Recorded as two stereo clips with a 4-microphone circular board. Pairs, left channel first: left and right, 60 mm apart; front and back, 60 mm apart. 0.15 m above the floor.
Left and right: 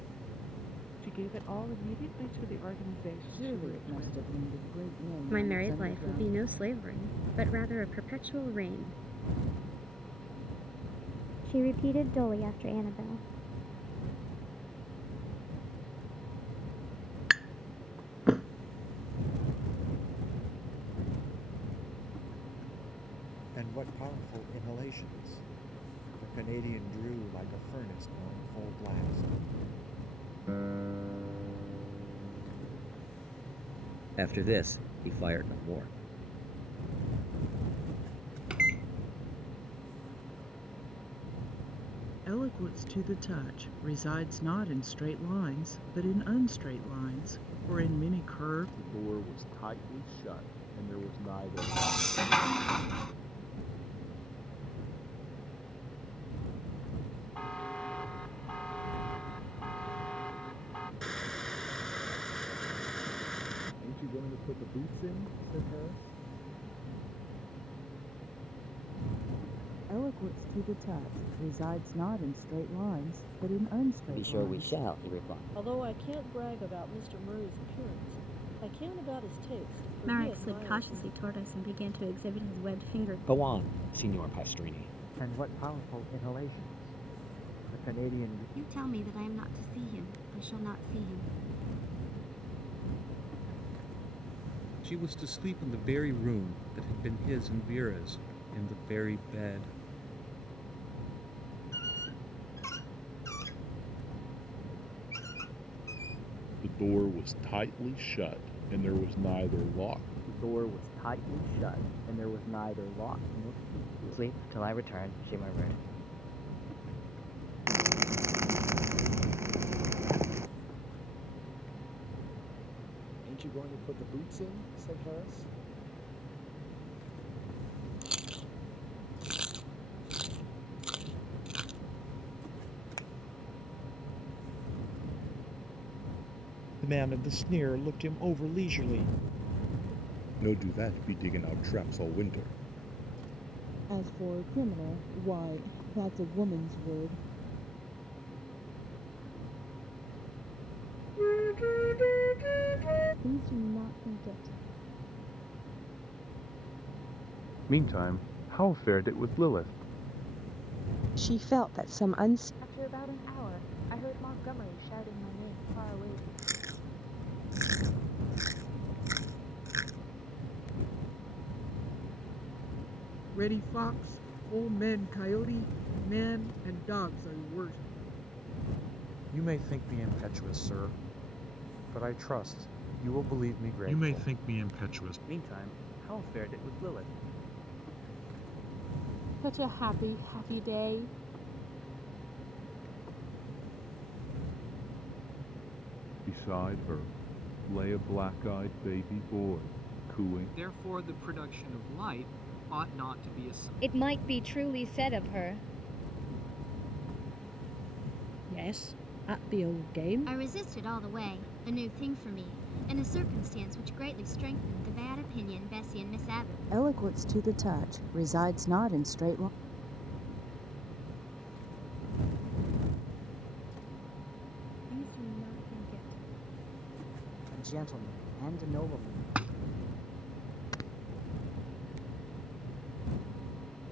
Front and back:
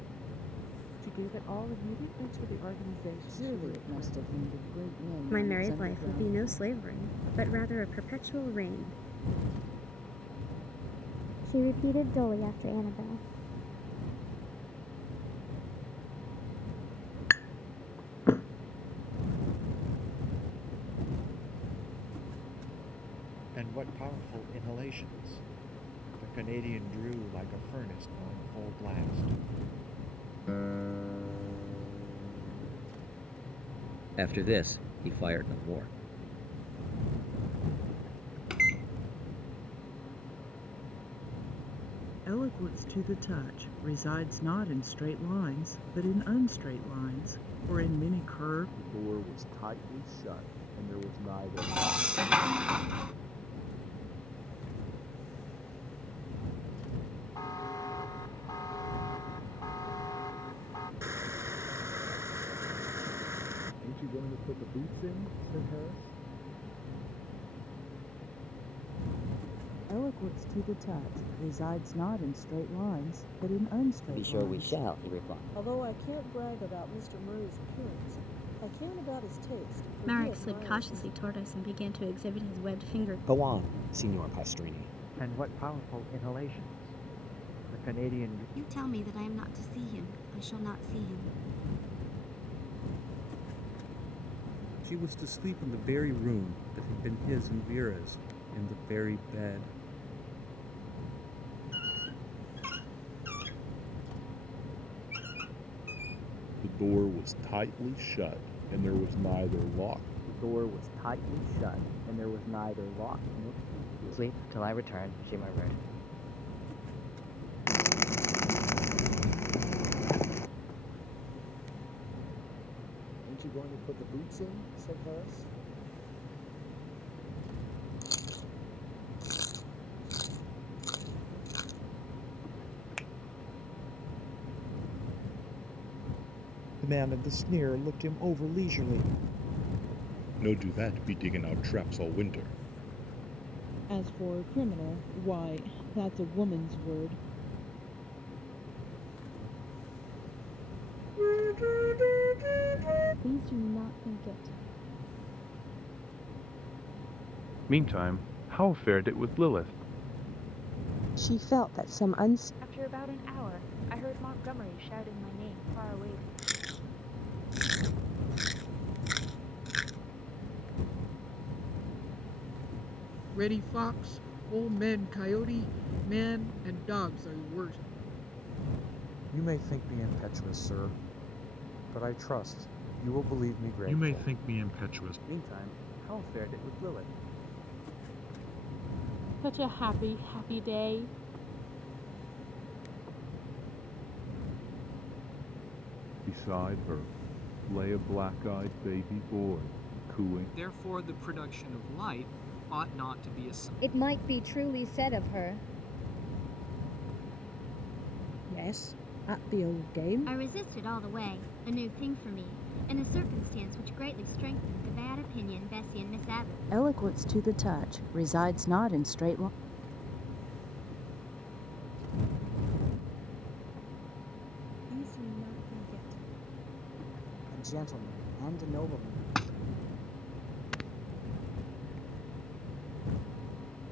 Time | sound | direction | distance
1.0 | a woman speaking | 20° left | ?
3.3 | a woman speaking | 155° right | ?
5.3 | a woman speaking | 30° right | ?
11.4 | a woman speaking | 20° left | ?
17.3 | tapping | 15° right | ?
23.5 | a man speaking | 110° left | ?
30.5 | a guitar | 80° right | ?
34.2 | a man speaking | 130° right | ?
38.5 | a microwave | 125° right | ?
42.3 | a woman speaking | 25° left | ?
48.8 | a man speaking | 160° left | ?
51.6 | dishes clattering | 155° left | ?
57.4 | a buzzer | 15° left | ?
61.0 | crushing | 170° left | ?
63.8 | a man speaking | 45° left | ?
69.9 | a woman speaking | 35° right | ?
74.1 | a man speaking | 45° left | ?
75.5 | a woman speaking | 20° right | ?
80.1 | a woman speaking | 120° right | ?
83.3 | a man speaking | 150° left | ?
85.2 | a man speaking | 70° left | ?
88.5 | a woman speaking | 80° right | ?
94.8 | a man speaking | 165° right | ?
101.7 | a squeak | 130° left | ?
106.6 | a man speaking | 160° left | ?
110.3 | a man speaking | 145° left | ?
114.1 | a man speaking | 40° left | ?
117.7 | frying | 45° right | ?
123.2 | a man speaking | 5° right | ?
128.0 | chewing | 15° right | ?
133.0 | a finger snap | 85° left | ?
136.8 | a man speaking | 170° right | ?
140.4 | a man speaking | 80° left | ?
143.9 | a woman speaking | 80° right | ?
151.2 | a flute | 150° left | ?
153.2 | a woman speaking | 100° right | ?
157.7 | a man speaking | 105° left | ?
161.2 | a woman speaking | 5° left | ?
162.6 | a woman speaking | 105° left | ?
166.4 | chewing | 95° right | ?
173.3 | a woman speaking | 100° left | ?
179.3 | a man speaking | 15° right | ?
183.9 | a man speaking | 160° right | ?
185.3 | a man speaking | 175° right | ?
189.4 | a woman speaking | 130° right | ?
196.3 | a man speaking | 140° left | ?
200.6 | a man speaking | 70° right | ?
203.8 | a woman speaking | 10° left | ?
208.5 | a woman speaking | 15° right | ?
210.3 | a woman speaking | 20° right | ?
216.7 | a woman speaking | 105° right | ?
224.9 | a woman speaking | 145° left | ?
227.5 | a man speaking | 15° left | ?
229.3 | a splash | 75° right | ?
230.7 | snoring | 80° left | ?